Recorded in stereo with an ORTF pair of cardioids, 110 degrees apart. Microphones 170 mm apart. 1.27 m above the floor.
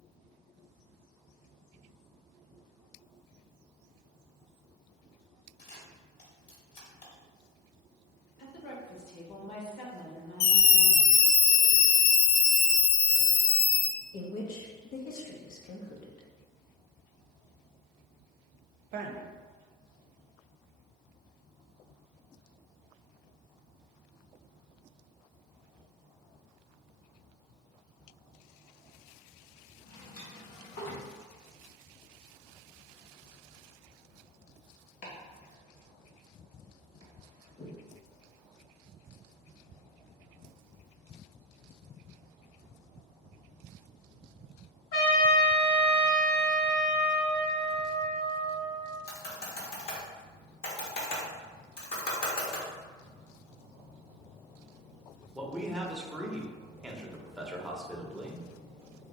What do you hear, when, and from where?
5.6 s a camera shutter: 65° left, 1.9 m
8.4 s a woman speaking: 65° left, 1.4 m
10.4 s a scream: 70° left, 0.6 m
14.1 s a woman speaking: 60° left, 0.8 m
18.9 s a man speaking: 60° right, 0.7 m
29.9 s a drawer: 65° left, 1.4 m
35.0 s chopping: 55° left, 1.4 m
44.9 s a trumpet: 65° left, 1.3 m
49.1 s typing on a keyboard: 65° left, 1.4 m
55.4 s a man speaking: 5° right, 0.9 m